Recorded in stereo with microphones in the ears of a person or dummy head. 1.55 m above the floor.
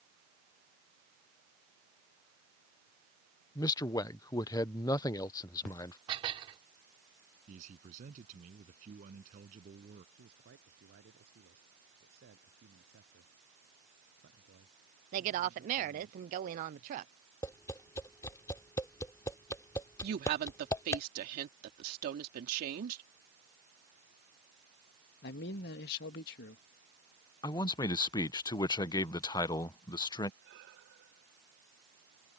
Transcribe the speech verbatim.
Mister Wegg, who had had nothing else in his mind. These he presented to me with a few unintelligible words. He was quite if you write it or feel it. It said a human tester. But it was. They get off at Meredith and go in on the truck. You haven't the face to hint that the stone has been changed? I mean that it shall be true. I once made a speech to which I gave the title, The Strength.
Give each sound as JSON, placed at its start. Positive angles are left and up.
{"t": 3.5, "sound": "a man speaking", "side_deg": 20}
{"t": 6.1, "sound": "dishes clattering", "side_deg": -30}
{"t": 7.5, "sound": "a man speaking", "side_deg": -45}
{"t": 10.2, "sound": "a man speaking", "side_deg": -65}
{"t": 15.1, "sound": "a woman speaking", "side_deg": -45}
{"t": 17.4, "sound": "tapping", "side_deg": 20}
{"t": 20.0, "sound": "a woman speaking", "side_deg": -55}
{"t": 25.2, "sound": "a man speaking", "side_deg": 60}
{"t": 27.4, "sound": "a man speaking", "side_deg": 25}
{"t": 30.4, "sound": "breathing", "side_deg": -70}